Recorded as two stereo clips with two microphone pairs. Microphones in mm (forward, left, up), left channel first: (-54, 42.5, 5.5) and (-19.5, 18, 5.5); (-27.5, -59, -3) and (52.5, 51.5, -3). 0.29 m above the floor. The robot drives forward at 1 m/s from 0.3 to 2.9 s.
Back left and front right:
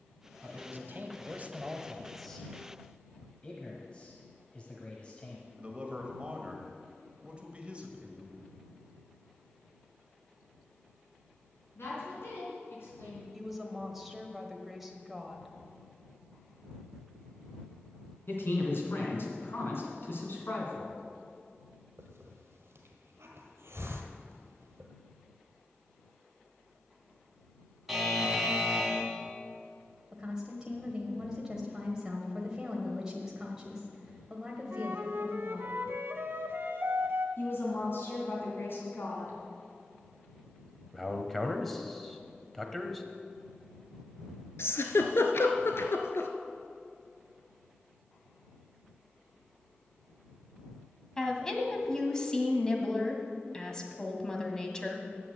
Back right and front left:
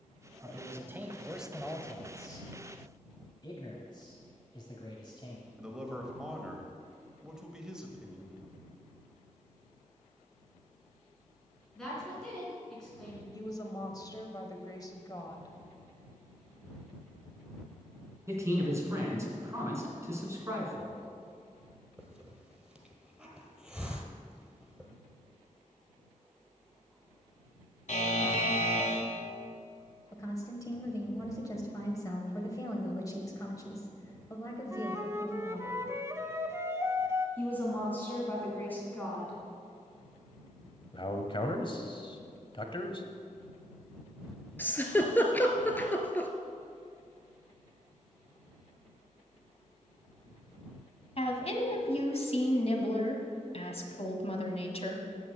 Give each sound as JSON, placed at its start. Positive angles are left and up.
{"t": 0.4, "sound": "a man speaking", "azimuth_deg": -10, "distance_m": 1.8}
{"t": 5.6, "sound": "a man speaking", "azimuth_deg": -25, "distance_m": 1.5}
{"t": 11.8, "sound": "a woman speaking", "azimuth_deg": 150, "distance_m": 3.5}
{"t": 13.3, "sound": "a woman speaking", "azimuth_deg": -125, "distance_m": 1.3}
{"t": 18.3, "sound": "a man speaking", "azimuth_deg": 120, "distance_m": 3.0}
{"t": 22.0, "sound": "a hiss", "azimuth_deg": -30, "distance_m": 1.4}
{"t": 27.9, "sound": "a buzzer", "azimuth_deg": -120, "distance_m": 1.6}
{"t": 30.1, "sound": "a woman speaking", "azimuth_deg": -100, "distance_m": 1.5}
{"t": 34.7, "sound": "a flute", "azimuth_deg": -15, "distance_m": 0.8}
{"t": 37.4, "sound": "a woman speaking", "azimuth_deg": 160, "distance_m": 3.0}
{"t": 40.9, "sound": "a man speaking", "azimuth_deg": -140, "distance_m": 1.1}
{"t": 44.6, "sound": "a giggle", "azimuth_deg": 160, "distance_m": 1.0}
{"t": 51.2, "sound": "a woman speaking", "azimuth_deg": -150, "distance_m": 1.6}